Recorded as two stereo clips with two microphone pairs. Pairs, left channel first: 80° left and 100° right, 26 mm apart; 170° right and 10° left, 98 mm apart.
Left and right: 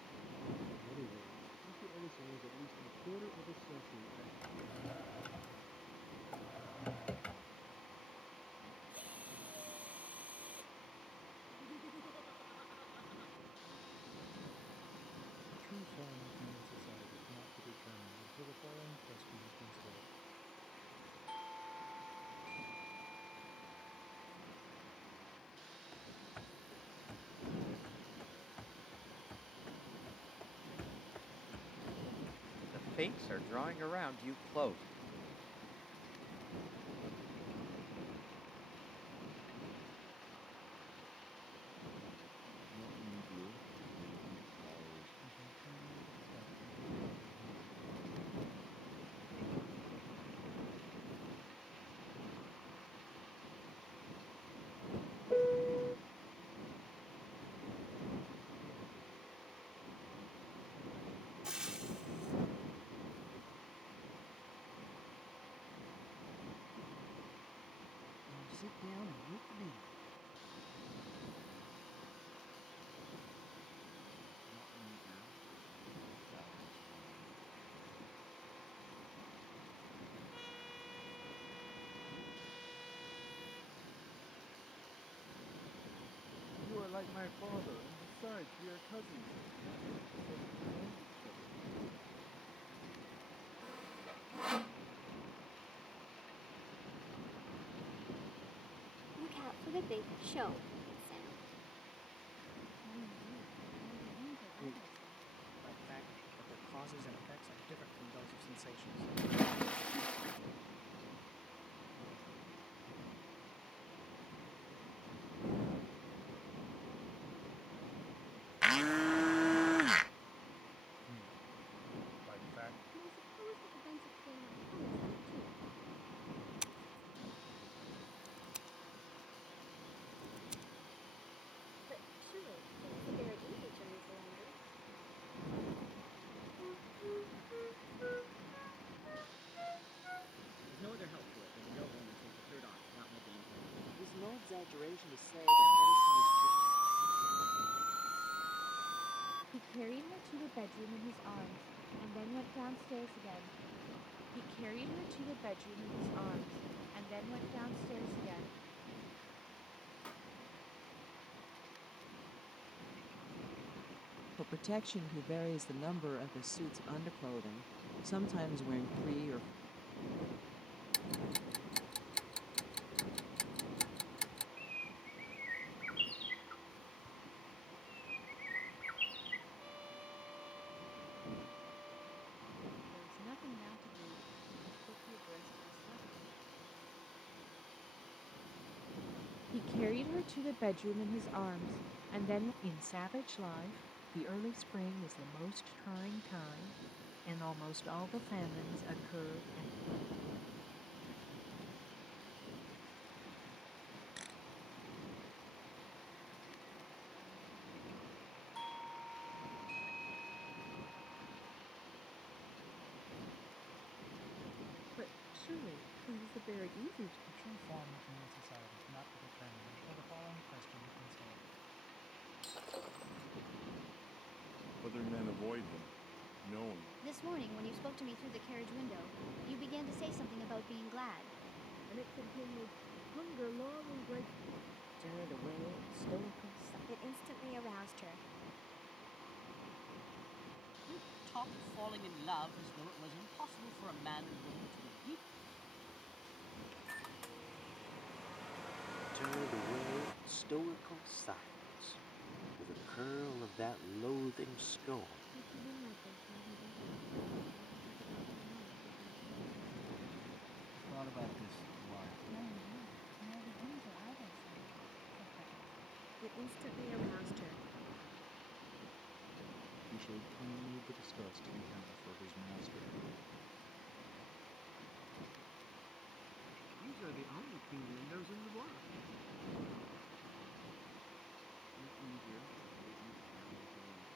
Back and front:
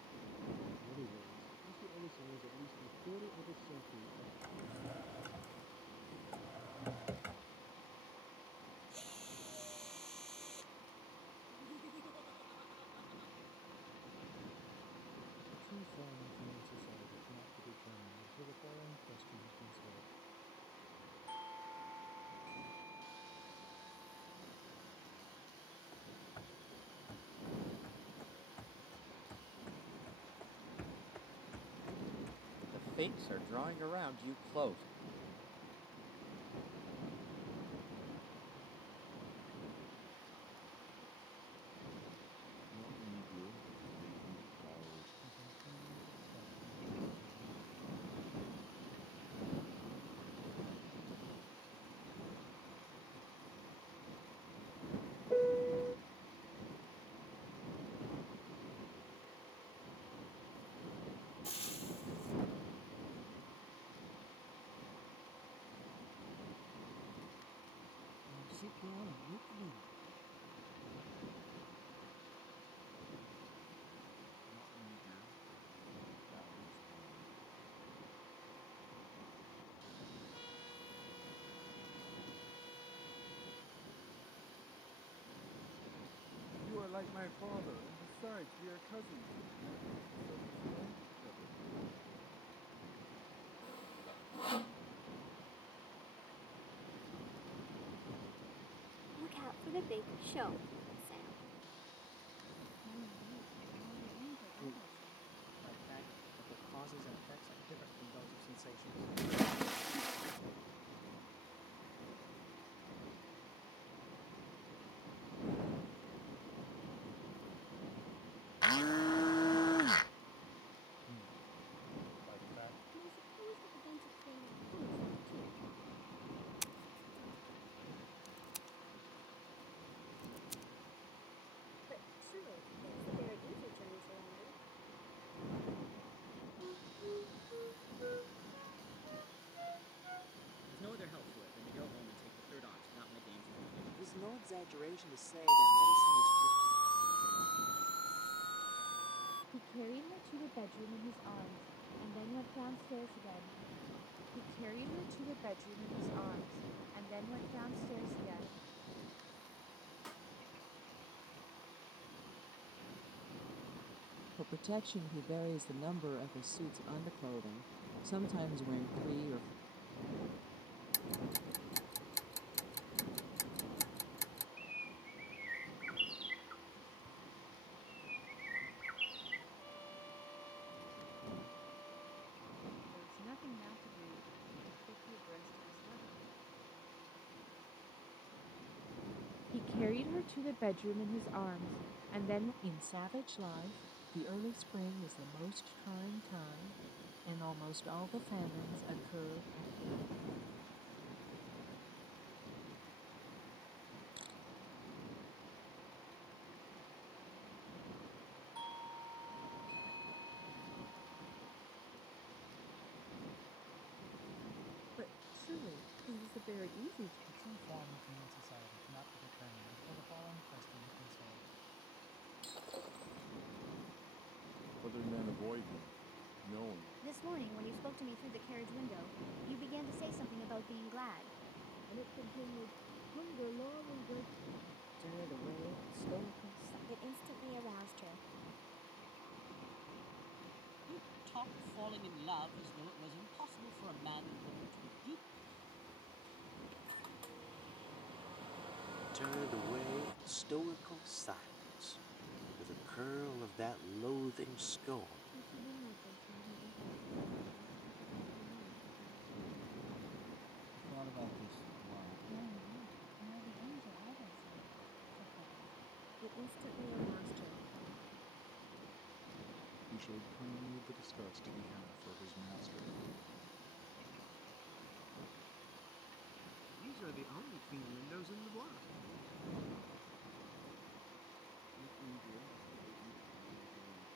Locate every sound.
0.8 s a man speaking: 40° left
4.4 s a drawer: 70° left
8.9 s a drill: 85° right
11.5 s laughter: 45° left
15.5 s a man speaking: 155° right
21.3 s a doorbell: 55° right
25.9 s running footsteps: 145° left; by 32.6 s 95° left
32.7 s a man speaking: 40° left
42.7 s a man speaking: 75° right
45.2 s a man speaking: 25° left
55.3 s a piano: 110° left
61.4 s frying: 160° right
68.3 s a man speaking: 30° left
74.5 s a man speaking: 125° left
80.3 s a trumpet: 175° left
86.6 s a man speaking: 80° left
93.6 s sawing: 155° right
99.2 s a woman speaking: 65° right
102.8 s a woman speaking: 130° left
104.6 s a man speaking: 165° left
109.2 s a splash: 100° left
118.6 s a blender: 160° right
121.1 s a man speaking: 170° right
122.9 s a woman speaking: 150° right
126.6 s scissors: 80° right
131.9 s a woman speaking: 105° right
136.6 s a flute: 15° left
140.7 s a man speaking: 80° right
144.0 s a woman speaking: 100° left
145.5 s a siren: 130° right; by 149.4 s 145° right
149.5 s a woman speaking: straight behind
154.3 s a woman speaking: 50° right
160.0 s a pop: 100° left
164.4 s a woman speaking: 20° left
170.9 s ticking: 130° left
174.6 s a bird: 85° left
179.6 s a trumpet: 100° right
182.9 s a woman speaking: 70° right
189.5 s a woman speaking: 130° left
192.6 s a woman speaking: 40° left
204.2 s a camera shutter: 20° right
208.6 s a doorbell: 5° left
215.0 s a woman speaking: 55° right
217.3 s a man speaking: 45° right
222.4 s breaking glass: 20° right
224.8 s a man speaking: 15° right
227.0 s a woman speaking: 45° right
231.9 s a woman speaking: 145° right
235.0 s a woman speaking: 130° right
236.9 s a woman speaking: 10° left
240.9 s a man speaking: 20° left
245.3 s a microwave: 15° right
249.1 s a woman speaking: 95° left
255.3 s a woman speaking: 130° right
260.8 s a man speaking: 10° left
262.3 s a woman speaking: 10° left
266.2 s a woman speaking: 25° right
269.9 s a man speaking: 80° right
276.8 s a man speaking: 85° right
281.8 s a man speaking: 35° left